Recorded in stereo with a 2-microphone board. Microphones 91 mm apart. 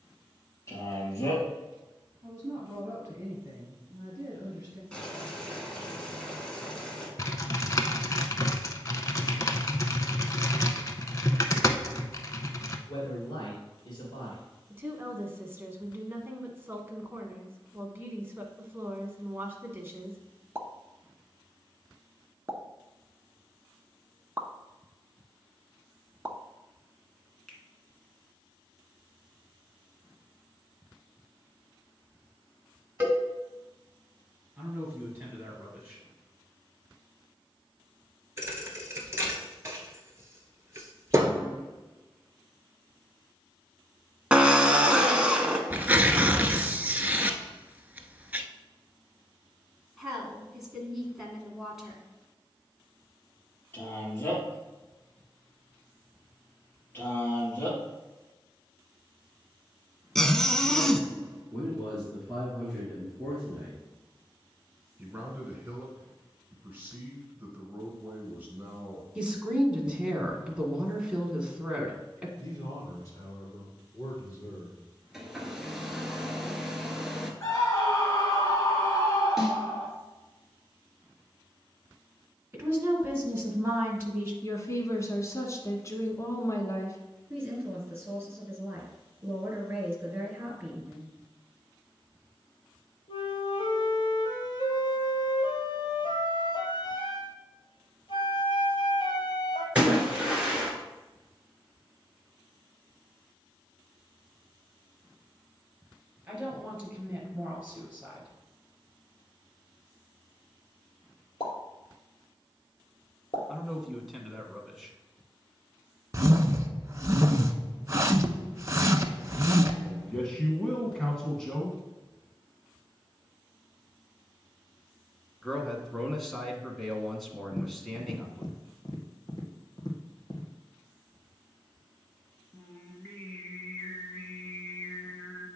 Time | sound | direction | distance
0.7 | a man speaking | 30° left (ahead or behind) | 2.5 m
2.2 | a woman speaking | 25° right (ahead or behind) | 3 m
4.9 | boiling | 10° left (ahead or behind) | 1.8 m
7.2 | typing on a keyboard | 40° left (ahead or behind) | 0.6 m
12.9 | a man speaking | 50° left (ahead or behind) | 2 m
14.7 | a woman speaking | 25° right (ahead or behind) | 1.1 m
20.6 | a pop | 25° right (ahead or behind) | 0.7 m
27.5 | a finger snap | 5° left (ahead or behind) | 1.8 m
33.0 | a cowbell | 20° right (ahead or behind) | 1.8 m
34.6 | a man speaking | 20° right (ahead or behind) | 3 m
38.4 | a thud | 35° right (ahead or behind) | 1.3 m
44.3 | a drill | 15° right (ahead or behind) | 0.7 m
45.7 | tearing paper | 20° right (ahead or behind) | 0.6 m
50.0 | a woman speaking | 5° right (ahead or behind) | 1.9 m
53.7 | a man speaking | 20° left (ahead or behind) | 3.5 m
60.1 | a zipper | 5° left (ahead or behind) | 0.6 m
61.5 | a man speaking | centre (ahead or behind) | 2.5 m
65.0 | a man speaking | 25° right (ahead or behind) | 1.9 m
69.2 | a woman speaking | 10° right (ahead or behind) | 1.6 m
72.4 | a man speaking | 35° left (ahead or behind) | 3 m
75.1 | a hair dryer | 5° right (ahead or behind) | 1.2 m
77.4 | a scream | 35° left (ahead or behind) | 1.4 m
79.4 | a snare drum | 5° right (ahead or behind) | 2 m
82.5 | a woman speaking | 25° right (ahead or behind) | 1.9 m
84.4 | a woman speaking | 35° left (ahead or behind) | 1.6 m
87.3 | a woman speaking | 25° right (ahead or behind) | 3 m
93.1 | a flute | 65° left (ahead or behind) | 1.6 m
99.8 | a splash | 15° right (ahead or behind) | 2.5 m
106.3 | a woman speaking | 15° right (ahead or behind) | 3 m
111.4 | a pop | 70° left (ahead or behind) | 2.5 m
113.5 | a man speaking | 5° right (ahead or behind) | 1.2 m
116.1 | a whoosh | 35° right (ahead or behind) | 0.5 m
119.8 | a man speaking | 5° left (ahead or behind) | 1.1 m
125.4 | a man speaking | centre (ahead or behind) | 1.3 m
127.5 | tapping | 45° left (ahead or behind) | 1.7 m
132.5 | singing | 15° left (ahead or behind) | 1.5 m